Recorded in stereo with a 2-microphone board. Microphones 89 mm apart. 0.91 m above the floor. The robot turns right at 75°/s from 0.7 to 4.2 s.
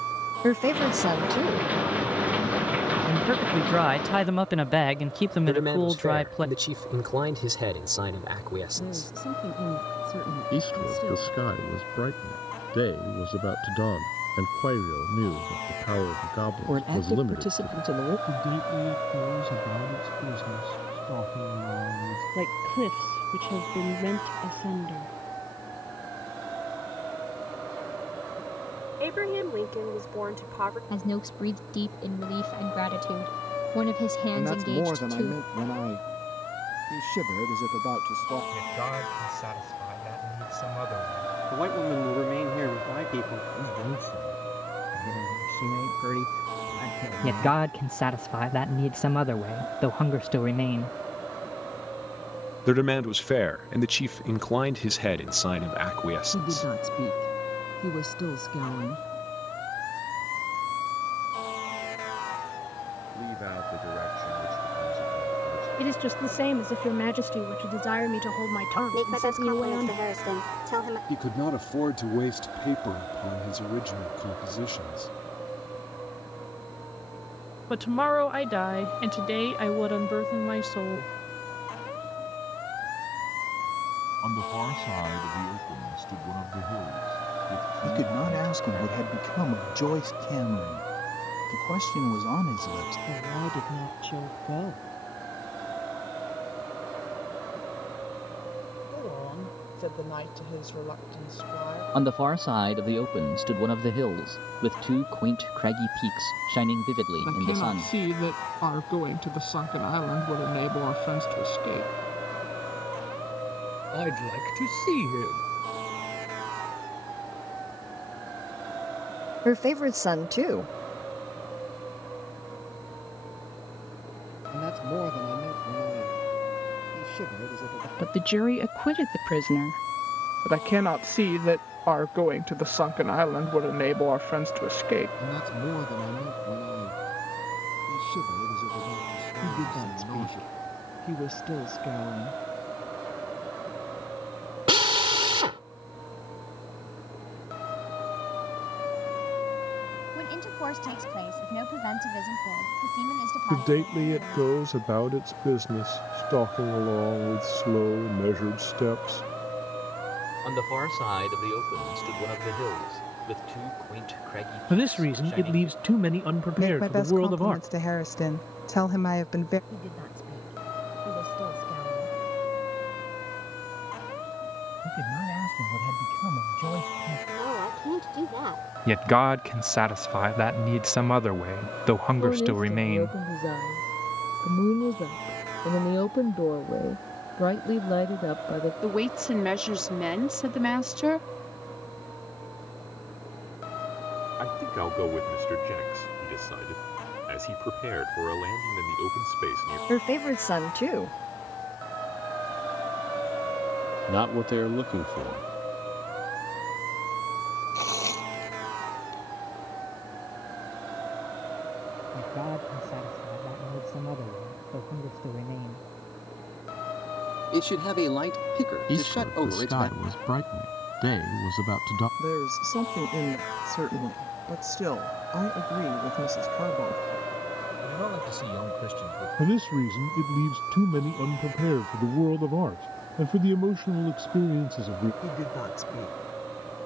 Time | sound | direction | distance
0.4 | a woman speaking | 135° right | ?
3.1 | a man speaking | 20° right (ahead or behind) | ?
5.5 | a man speaking | 50° right (ahead or behind) | ?
8.8 | a woman speaking | 50° left (ahead or behind) | ?
10.5 | a man speaking | 65° left (ahead or behind) | ?
16.7 | a man speaking | 65° right (ahead or behind) | ?
18.3 | a man speaking | 80° right | ?
22.4 | a woman speaking | 20° right (ahead or behind) | ?
29.0 | a woman speaking | 30° right (ahead or behind) | ?
30.9 | a woman speaking | 50° left (ahead or behind) | ?
34.3 | a man speaking | 30° right (ahead or behind) | ?
38.5 | a man speaking | centre (ahead or behind) | ?
41.5 | a man speaking | 15° right (ahead or behind) | ?
43.6 | a man speaking | 25° left (ahead or behind) | ?
47.2 | a man speaking | 15° left (ahead or behind) | ?
52.7 | a man speaking | centre (ahead or behind) | ?
56.3 | a woman speaking | 55° left (ahead or behind) | ?
63.1 | a man speaking | 45° right (ahead or behind) | ?
65.8 | a woman speaking | 25° left (ahead or behind) | ?
68.9 | a woman speaking | 50° right (ahead or behind) | ?
71.1 | a man speaking | 70° left (ahead or behind) | ?
77.7 | a woman speaking | centre (ahead or behind) | ?
84.2 | a man speaking | 50° left (ahead or behind) | ?
87.8 | a man speaking | 50° left (ahead or behind) | ?
93.1 | a woman speaking | 85° left | ?
98.9 | a woman speaking | 85° left | ?
101.9 | a man speaking | 60° right (ahead or behind) | ?
107.2 | a woman speaking | 90° left | ?
113.9 | a man speaking | 10° left (ahead or behind) | ?
119.5 | a woman speaking | 35° right (ahead or behind) | ?
124.5 | a man speaking | 10° right (ahead or behind) | ?
128.0 | a woman speaking | 15° left (ahead or behind) | ?
130.4 | a woman speaking | 20° right (ahead or behind) | ?
135.2 | a man speaking | 85° left | ?
139.4 | a woman speaking | 10° left (ahead or behind) | ?
144.7 | a drill | 80° right | ?
150.2 | a woman speaking | 55° left (ahead or behind) | ?
153.5 | a man speaking | 40° right (ahead or behind) | ?
160.4 | a man speaking | 5° right (ahead or behind) | ?
164.7 | a man speaking | 20° right (ahead or behind) | ?
166.6 | a woman speaking | 40° left (ahead or behind) | ?
169.7 | a woman speaking | 15° right (ahead or behind) | ?
174.8 | a man speaking | 25° left (ahead or behind) | ?
177.3 | a woman speaking | 60° right (ahead or behind) | ?
178.9 | a man speaking | 10° right (ahead or behind) | ?
182.2 | a woman speaking | 60° left (ahead or behind) | ?
188.8 | a woman speaking | 5° right (ahead or behind) | ?
194.4 | a man speaking | 30° right (ahead or behind) | ?
199.9 | a woman speaking | 25° left (ahead or behind) | ?
204.1 | a man speaking | 65° right (ahead or behind) | ?
207.8 | tearing paper | 35° left (ahead or behind) | ?
212.1 | a man speaking | 40° right (ahead or behind) | ?
217.5 | a man speaking | 65° left (ahead or behind) | ?
218.9 | a man speaking | 60° left (ahead or behind) | ?
222.2 | a woman speaking | 35° right (ahead or behind) | ?
227.8 | a man speaking | 80° right | ?
229.4 | a man speaking | 65° right (ahead or behind) | ?
235.2 | a woman speaking | 35° left (ahead or behind) | ?